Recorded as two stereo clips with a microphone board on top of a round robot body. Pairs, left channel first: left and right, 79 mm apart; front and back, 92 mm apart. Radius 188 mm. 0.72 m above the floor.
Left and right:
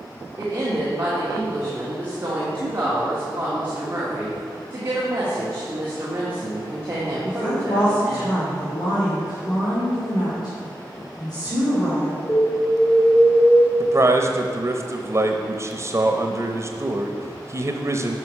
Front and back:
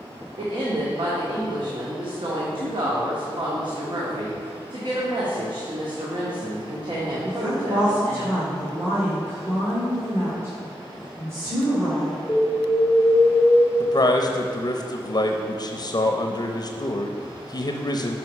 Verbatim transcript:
It ended by the Englishman bestowing two dollars upon Mister Murphy to get a message to Mister Remsen containing protest. The lost child, the lion climbed the mountain, and soon arrived. Surprised at the rift of light which he saw under his door, he had risen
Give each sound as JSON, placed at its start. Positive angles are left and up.
{"t": 0.4, "sound": "a woman speaking", "azimuth_deg": -155, "distance_m": 2.0}
{"t": 7.2, "sound": "a woman speaking", "azimuth_deg": 120, "distance_m": 3.0}
{"t": 12.3, "sound": "an alarm", "azimuth_deg": 85, "distance_m": 2.0}
{"t": 13.8, "sound": "a man speaking", "azimuth_deg": -40, "distance_m": 0.8}